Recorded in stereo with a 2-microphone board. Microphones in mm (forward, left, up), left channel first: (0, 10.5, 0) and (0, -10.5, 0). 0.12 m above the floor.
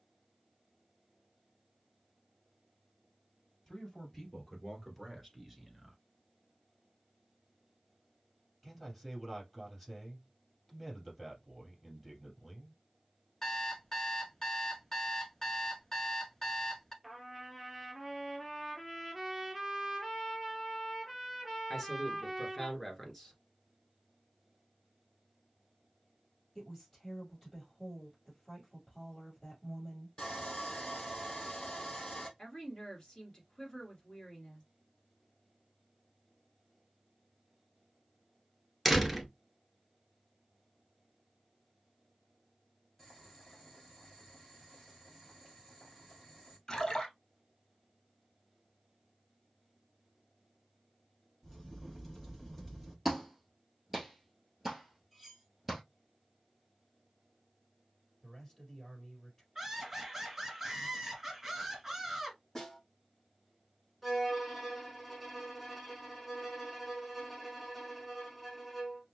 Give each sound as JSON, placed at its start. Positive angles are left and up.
{"t": 3.7, "sound": "a man speaking", "side_deg": 25, "distance_m": 3.5}
{"t": 8.6, "sound": "a man speaking", "side_deg": 5, "distance_m": 3.0}
{"t": 13.4, "sound": "an alarm clock", "side_deg": 20, "distance_m": 0.8}
{"t": 17.0, "sound": "a trumpet", "side_deg": 5, "distance_m": 1.2}
{"t": 21.7, "sound": "a man speaking", "side_deg": 10, "distance_m": 1.7}
{"t": 26.6, "sound": "a woman speaking", "side_deg": 25, "distance_m": 3.0}
{"t": 30.2, "sound": "sawing", "side_deg": 35, "distance_m": 2.5}
{"t": 32.4, "sound": "a woman speaking", "side_deg": 30, "distance_m": 1.9}
{"t": 38.9, "sound": "a door slam", "side_deg": -5, "distance_m": 1.0}
{"t": 43.0, "sound": "boiling", "side_deg": 5, "distance_m": 4.0}
{"t": 46.7, "sound": "a splash", "side_deg": 35, "distance_m": 1.6}
{"t": 51.4, "sound": "a crack", "side_deg": 5, "distance_m": 4.0}
{"t": 53.0, "sound": "a clap", "side_deg": -10, "distance_m": 3.0}
{"t": 55.1, "sound": "cutlery clinking", "side_deg": 0, "distance_m": 2.0}
{"t": 58.2, "sound": "a man speaking", "side_deg": 25, "distance_m": 3.5}
{"t": 59.5, "sound": "laughter", "side_deg": -20, "distance_m": 1.6}
{"t": 62.5, "sound": "a snare drum", "side_deg": 20, "distance_m": 4.0}
{"t": 64.0, "sound": "a violin", "side_deg": 0, "distance_m": 3.5}